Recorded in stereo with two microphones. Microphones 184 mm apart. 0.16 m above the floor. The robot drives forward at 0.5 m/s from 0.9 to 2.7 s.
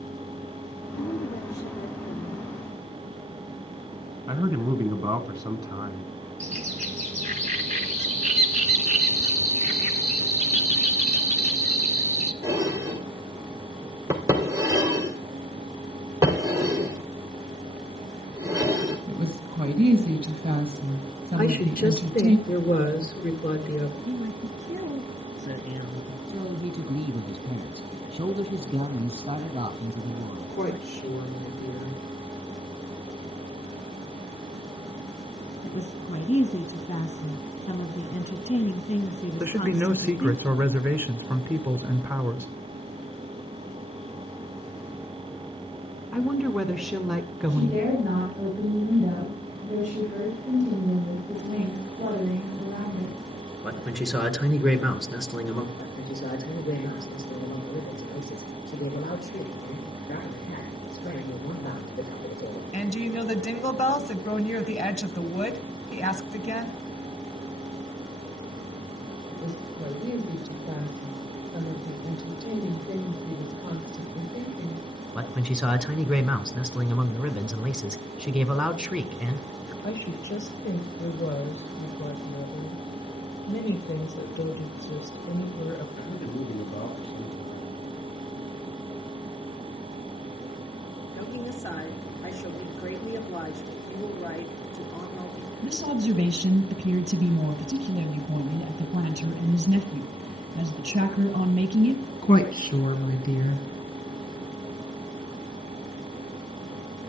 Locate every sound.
0.9 s a woman speaking: 80° left, 7 m
4.3 s a man speaking: 20° right (ahead or behind), 1.7 m
6.4 s a bird: 40° right (ahead or behind), 1.5 m
12.4 s dishes clattering: 15° right (ahead or behind), 3 m
19.1 s a woman speaking: 30° right (ahead or behind), 3 m
21.4 s a woman speaking: 50° left (ahead or behind), 2.5 m
24.1 s a man speaking: 45° right (ahead or behind), 1.5 m
26.3 s a man speaking: 30° right (ahead or behind), 1.4 m
30.5 s a woman speaking: 70° left (ahead or behind), 8 m
35.6 s a woman speaking: 40° left (ahead or behind), 1.6 m
39.4 s a man speaking: 10° right (ahead or behind), 1.4 m
46.1 s a woman speaking: centre (ahead or behind), 1.5 m
47.5 s a woman speaking: 40° right (ahead or behind), 8.5 m
53.6 s a man speaking: 5° right (ahead or behind), 2.5 m
55.8 s a man speaking: 55° left (ahead or behind), 8.5 m
62.7 s a woman speaking: 35° left (ahead or behind), 1.8 m
69.3 s a woman speaking: 25° right (ahead or behind), 7.5 m
75.2 s a man speaking: 5° right (ahead or behind), 1.2 m
79.8 s a woman speaking: 75° left (ahead or behind), 3.5 m
86.0 s a man speaking: 60° left (ahead or behind), 4.5 m
91.2 s a woman speaking: 20° left (ahead or behind), 3.5 m
95.6 s a woman speaking: 40° right (ahead or behind), 3.5 m
102.2 s a woman speaking: 45° left (ahead or behind), 2.5 m